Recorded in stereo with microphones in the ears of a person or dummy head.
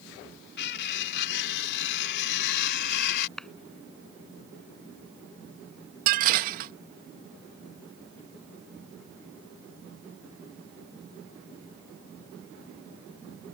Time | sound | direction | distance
0.6 | cutlery clinking | 65° left (ahead or behind) | ?
3.4 | a clap | centre (ahead or behind) | ?
6.1 | dishes clattering | 50° right (ahead or behind) | ?